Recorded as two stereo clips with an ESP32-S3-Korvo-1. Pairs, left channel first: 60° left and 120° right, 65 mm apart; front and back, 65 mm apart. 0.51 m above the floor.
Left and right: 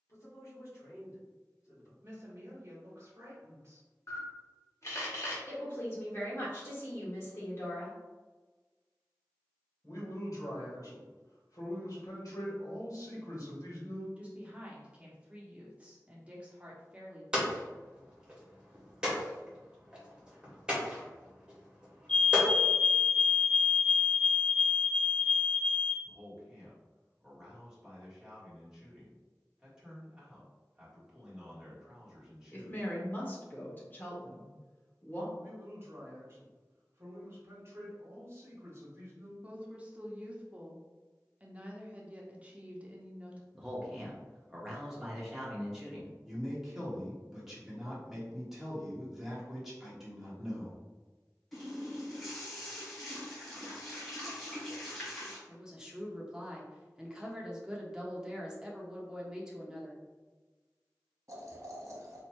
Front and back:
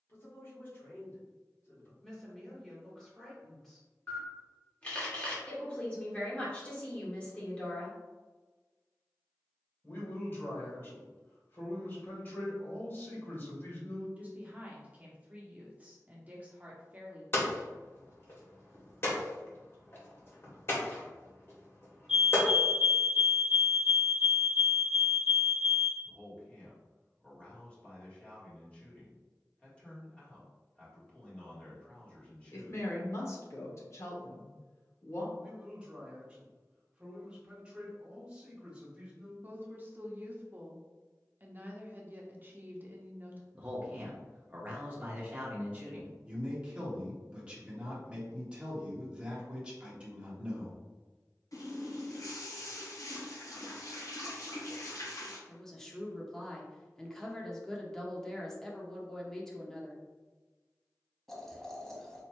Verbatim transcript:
But suppose she was trained. S- but Miss Amelia looks frightened. It will please me very much to see you, Miss Theodora. We will try, Axel, for we must penetrate all secrets of these new. Just behind came three youths, and Dick's heart fairly leaped. The whole camp, aroused by the shouting and shooting, had turned out after pulling on their trousers and shoes. If Mary must go to Cheltenham, why? We will try, Axel, for we must penetrate all secrets of these new. Both were still youthful, and neither had yet achieved any notable. The whole camp, aroused by the shouting and shooting. You may kill me, but you cannot make me tell you that which I do not know. It was a shrewd reply, and covered as good a double dare as ever wood boy made to another.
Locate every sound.
0.1 s a man speaking: 40° left, 1.6 m
2.0 s a woman speaking: 85° right, 1.7 m
4.1 s a camera shutter: 55° left, 1.2 m
5.5 s a woman speaking: 60° left, 1.6 m
9.8 s a man speaking: 50° left, 1.9 m
14.2 s a woman speaking: 160° right, 0.9 m
17.3 s hammering: 45° right, 1.5 m
22.1 s a fire alarm: 115° left, 1.8 m
26.0 s a man speaking: 50° right, 1.4 m
32.5 s a woman speaking: 10° left, 1.1 m
35.4 s a man speaking: 115° right, 1.5 m
39.4 s a woman speaking: 170° right, 0.7 m
43.5 s a man speaking: 165° left, 0.7 m
46.2 s a man speaking: 165° left, 1.3 m
51.5 s a running tap: 25° right, 1.8 m
55.5 s a woman speaking: 70° right, 0.7 m
61.3 s boiling: 85° right, 0.9 m